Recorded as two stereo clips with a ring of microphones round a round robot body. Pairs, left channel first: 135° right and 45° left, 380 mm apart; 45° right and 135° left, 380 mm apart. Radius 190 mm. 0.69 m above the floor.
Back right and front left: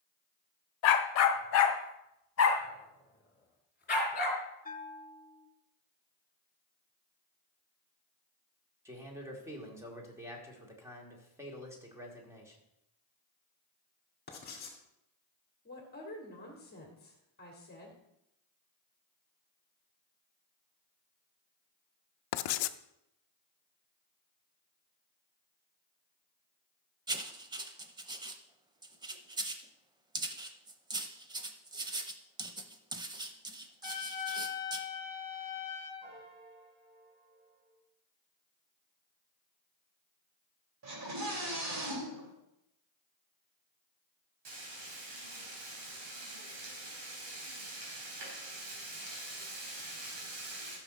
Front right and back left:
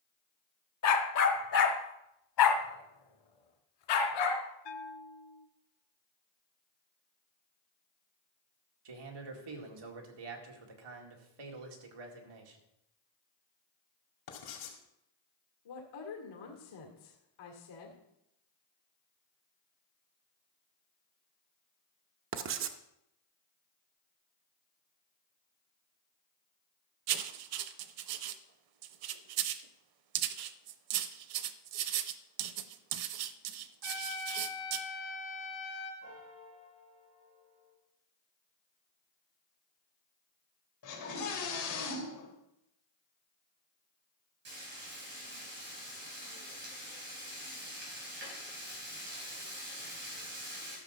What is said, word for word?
She handed her feelings over to the actress with a kind of fatalistic resignation. What utter nonsense, I said.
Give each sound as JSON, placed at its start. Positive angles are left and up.
{"t": 0.8, "sound": "a dog barking", "azimuth_deg": -100, "distance_m": 1.2}
{"t": 4.7, "sound": "a bell", "azimuth_deg": -65, "distance_m": 1.2}
{"t": 8.8, "sound": "a man speaking", "azimuth_deg": 125, "distance_m": 2.0}
{"t": 14.3, "sound": "writing", "azimuth_deg": -70, "distance_m": 2.5}
{"t": 15.7, "sound": "a woman speaking", "azimuth_deg": -70, "distance_m": 1.9}
{"t": 22.3, "sound": "writing", "azimuth_deg": -165, "distance_m": 0.6}
{"t": 27.1, "sound": "writing", "azimuth_deg": 120, "distance_m": 0.6}
{"t": 33.8, "sound": "a trumpet", "azimuth_deg": -75, "distance_m": 2.5}
{"t": 36.0, "sound": "a piano", "azimuth_deg": 85, "distance_m": 4.5}
{"t": 40.8, "sound": "a scream", "azimuth_deg": -5, "distance_m": 3.5}
{"t": 44.5, "sound": "frying", "azimuth_deg": 70, "distance_m": 4.0}